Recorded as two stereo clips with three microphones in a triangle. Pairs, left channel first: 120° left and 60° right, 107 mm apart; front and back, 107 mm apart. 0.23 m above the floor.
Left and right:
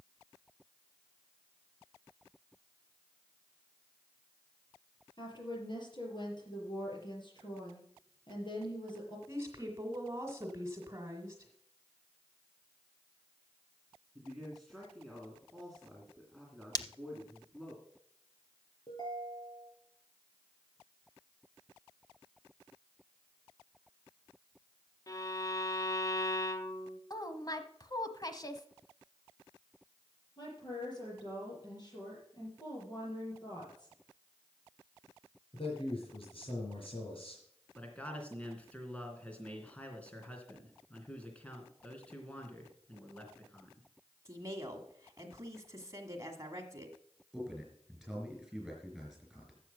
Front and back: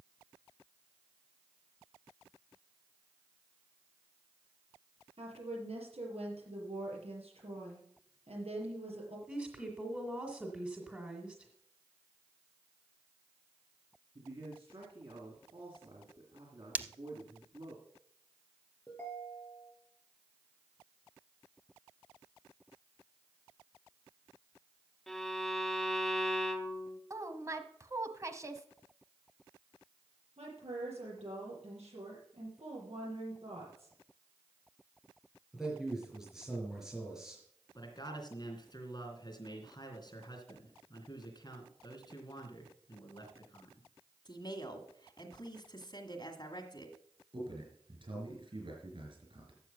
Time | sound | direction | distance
5.2 | a woman speaking | 165° left | 4.5 m
9.3 | a woman speaking | 110° right | 1.7 m
14.2 | a man speaking | 150° right | 2.5 m
16.8 | breaking glass | 115° left | 0.7 m
18.9 | a ringtone | 75° left | 3.5 m
25.1 | a violin | 85° left | 0.9 m
27.1 | a woman speaking | 140° left | 1.2 m
30.4 | a woman speaking | 165° left | 7 m
35.5 | a man speaking | 95° left | 5 m
37.8 | a man speaking | 45° left | 2.5 m
44.2 | a woman speaking | 15° right | 1.6 m
47.3 | a man speaking | 150° right | 4.5 m